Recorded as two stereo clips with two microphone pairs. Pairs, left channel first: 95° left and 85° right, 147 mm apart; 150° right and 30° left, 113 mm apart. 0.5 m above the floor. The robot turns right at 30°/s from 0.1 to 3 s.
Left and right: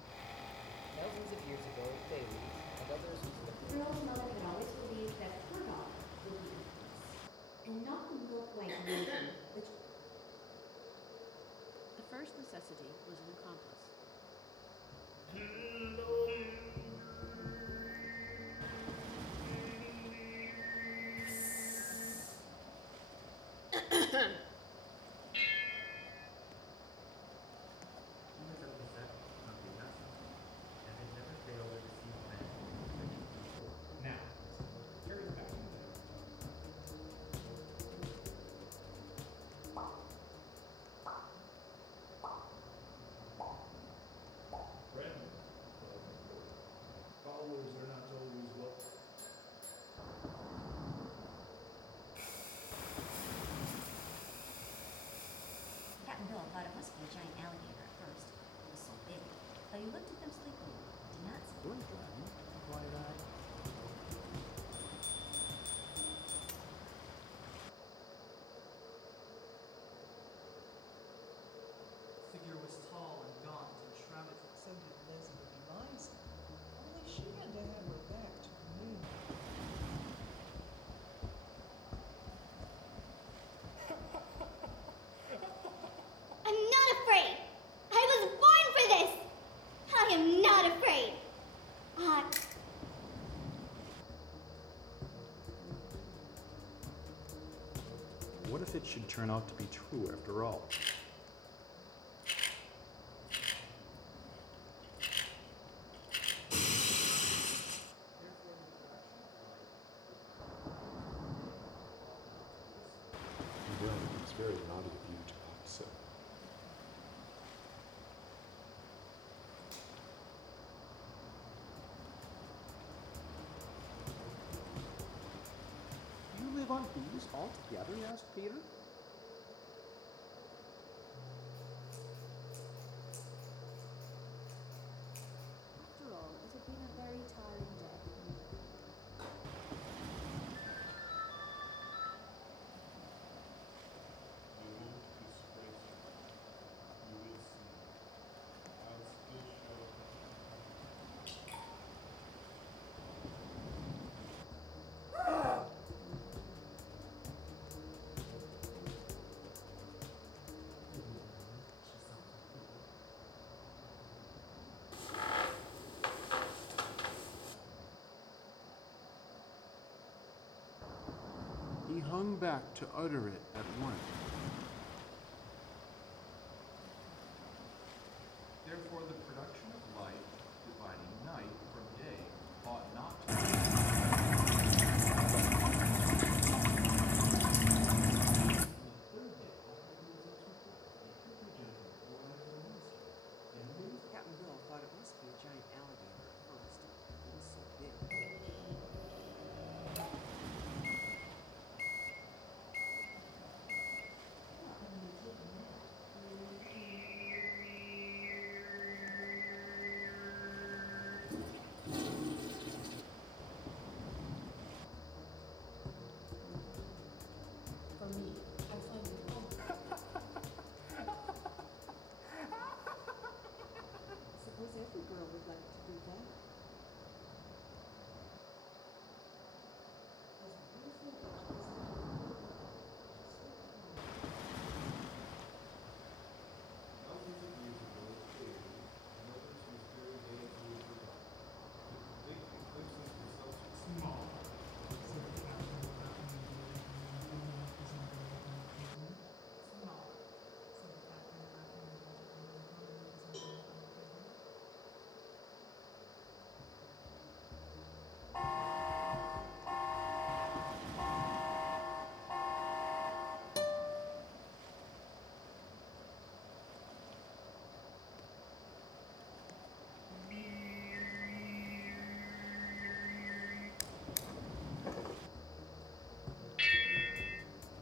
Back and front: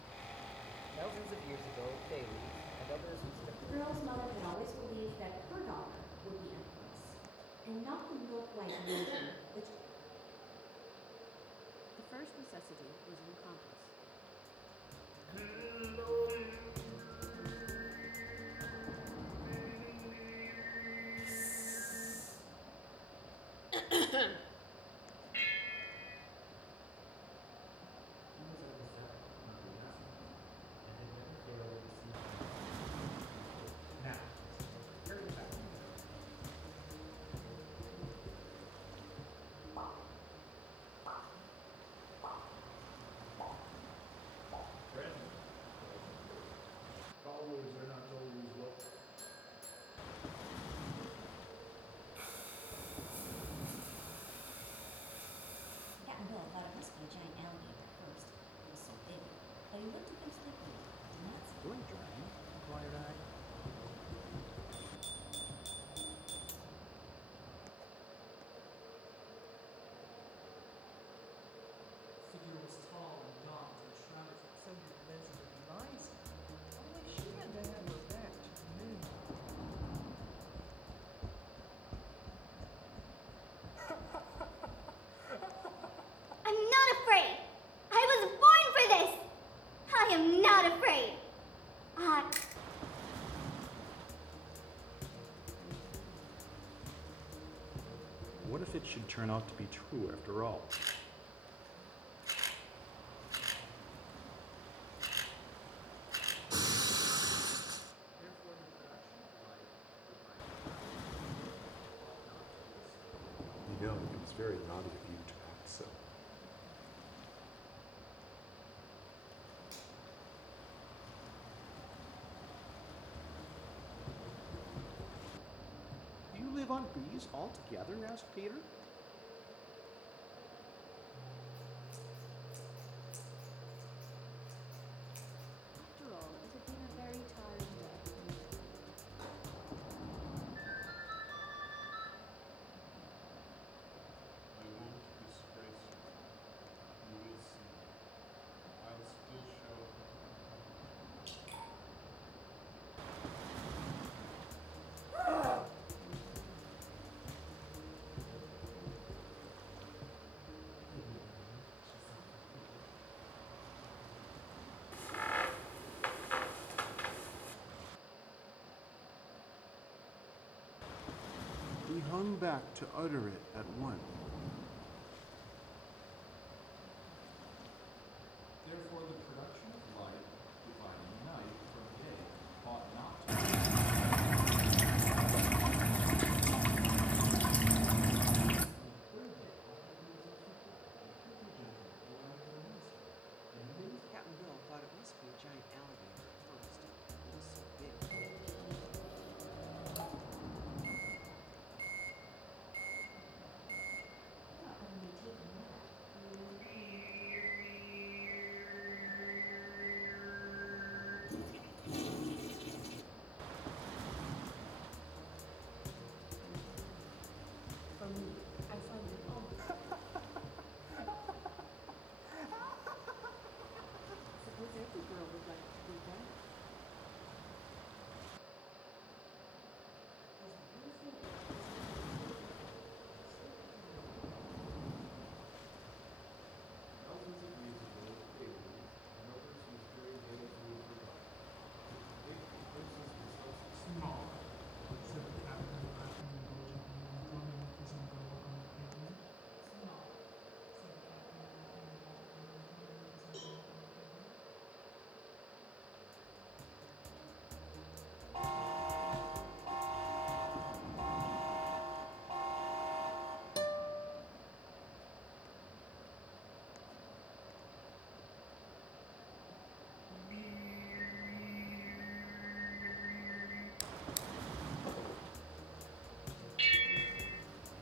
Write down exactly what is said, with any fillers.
Thousands of years ago, Thales and others used the girls' mother had always believed that her daughter would be the prince, and not the milk-white maiden, which... The first necessity was an accomplice. Captain Bill thought it must be a giant alligator at first. It was so big. But he looked at them sleepily. Did not see You're drying, inquired I. The figure was tall and gaunt and shrouded. So did Leslie and Liza. Only she had to have her back to the moon. I'm not afraid. I was born for this. I am not afraid. I... What if it should turn out to be true after all? You know, it's very naughty of you to talk so. Do you live on bees altogether? Asked Peter. After all, it had been a very tiring day. He hung back to utter it at once. Therefore, the production of light, dividing night from day, ought not to Captain Bill thought it must be a giant alligator at first. It was so big. For me, I find it home. Suppose every girl would like to do that. Small.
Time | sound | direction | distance
1.0 | a man speaking | 85° left | 1.5 m
3.6 | a woman speaking | 95° left | 9 m
8.7 | throat clearing | 5° right | 5.5 m
12.0 | a woman speaking | 165° right | 0.7 m
15.3 | singing | 80° left | 2 m
21.2 | a hiss | 165° right | 4 m
23.7 | throat clearing | 140° right | 1.0 m
25.3 | a bell | 140° left | 3 m
28.4 | a man speaking | 10° left | 5.5 m
34.0 | a man speaking | 90° right | 3.5 m
39.8 | a pop | 170° left | 6 m
44.9 | a man speaking | 50° right | 8.5 m
48.8 | a buzzer | 60° right | 8.5 m
52.1 | breathing | 100° left | 2.5 m
56.1 | a woman speaking | 10° left | 3 m
61.6 | a man speaking | 120° left | 0.9 m
64.7 | a bicycle bell | 115° left | 5.5 m
66.5 | a dropped coin | straight behind | 0.7 m
72.2 | a man speaking | straight behind | 5.5 m
74.6 | a woman speaking | 45° right | 2 m
79.5 | footsteps | 80° left | 3.5 m
83.8 | laughter | 90° right | 1.3 m
86.5 | a shout | 85° right | 1.2 m
92.3 | chewing | 150° left | 1.3 m
98.5 | a man speaking | 65° left | 0.9 m
100.7 | a camera shutter | 85° left | 1.4 m
106.5 | breaking glass | 75° left | 0.6 m
108.2 | a man speaking | 65° right | 5 m
113.7 | a man speaking | 95° right | 1.6 m
119.7 | a finger snap | 25° right | 7 m
126.3 | a man speaking | 115° left | 0.7 m
131.1 | scissors | 105° left | 8.5 m
135.8 | a woman speaking | 85° right | 1.0 m
139.2 | a microwave | 25° right | 4.5 m
140.6 | a ringtone | 85° left | 6 m
144.5 | a man speaking | 115° left | 3.5 m
151.3 | dripping | 15° left | 5 m
155.1 | a scream | 25° right | 0.9 m
160.8 | a woman speaking | 155° left | 7.5 m
164.9 | a crack | 140° left | 1.0 m
171.9 | a man speaking | 40° left | 0.7 m
178.7 | a man speaking | straight behind | 3.5 m
183.3 | dripping | 150° left | 0.8 m
188.8 | a man speaking | 50° left | 7 m
194.1 | a woman speaking | 135° left | 1.0 m
198.1 | a microwave | 110° right | 1.7 m
204.5 | a woman speaking | 115° left | 3.5 m
206.1 | singing | 35° left | 6 m
211.3 | a toilet flushing | 140° right | 0.9 m
218.0 | a woman speaking | 140° left | 2.5 m
219.6 | laughter | 30° left | 1.2 m
224.3 | a woman speaking | 100° left | 1.2 m
230.4 | a woman speaking | 35° right | 8.5 m
237.0 | a man speaking | 30° right | 5.5 m
243.7 | a woman speaking | 125° left | 3.5 m
249.6 | a woman speaking | 160° right | 5 m
253.3 | a cowbell | 10° left | 6.5 m
258.3 | a buzzer | 20° left | 2 m
263.6 | a guitar | 160° left | 0.9 m
270.1 | singing | 95° right | 3 m
273.8 | a drawer | 165° left | 0.8 m
276.6 | a bell | straight ahead | 0.7 m